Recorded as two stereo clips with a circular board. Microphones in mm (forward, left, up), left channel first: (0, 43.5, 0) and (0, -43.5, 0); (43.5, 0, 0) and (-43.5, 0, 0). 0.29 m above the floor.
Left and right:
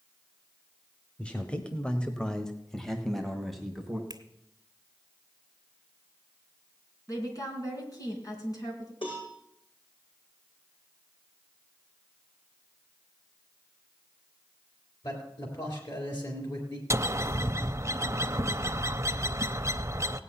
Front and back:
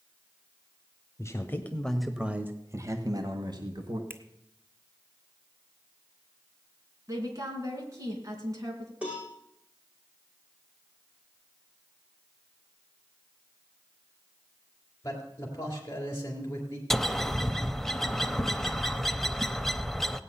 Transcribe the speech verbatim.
We shall take him by surprise and have him at our mercy before. They become very keen at interpreting. But Laploshka listened with the...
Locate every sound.
1.2 s a man speaking: 20° left, 1.3 m; by 4.0 s straight behind, 2 m
4.1 s a finger snap: 120° right, 1.4 m
7.1 s a woman speaking: 135° left, 3.5 m
9.0 s a cowbell: 105° left, 5.5 m
15.0 s a man speaking: 55° left, 4 m
16.9 s a bird: 80° right, 0.6 m